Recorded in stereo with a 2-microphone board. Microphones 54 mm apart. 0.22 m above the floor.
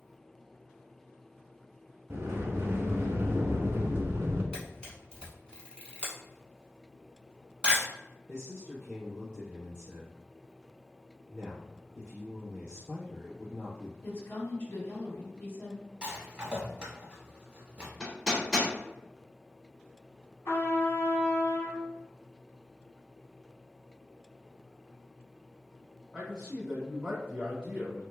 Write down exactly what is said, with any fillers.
His sister came and looked at him and said, "Now, if you were only a spider, it would not be..." It's gone into the gallery, he said. I can see that you like the idea of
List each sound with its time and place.
2.1 s a sliding door: 55° right (ahead or behind), 0.6 m
4.5 s a camera shutter: 15° left (ahead or behind), 1.0 m
8.3 s a man speaking: 25° left (ahead or behind), 1.1 m
14.0 s a woman speaking: 45° left (ahead or behind), 1.3 m
16.0 s a rattle: 20° right (ahead or behind), 1.0 m
18.0 s hammering: 5° left (ahead or behind), 1.3 m
20.5 s a trumpet: 50° left (ahead or behind), 0.7 m
26.1 s a man speaking: 5° left (ahead or behind), 1.6 m